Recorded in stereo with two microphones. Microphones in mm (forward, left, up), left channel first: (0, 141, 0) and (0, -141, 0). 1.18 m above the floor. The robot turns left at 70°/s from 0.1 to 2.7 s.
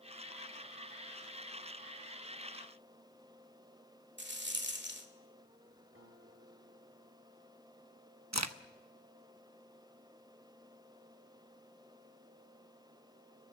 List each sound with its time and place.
4.2 s a rattle: 40° right (ahead or behind), 2 m
6.0 s a guitar: 45° right (ahead or behind), 3.5 m
8.3 s a crack: 70° right (ahead or behind), 1.0 m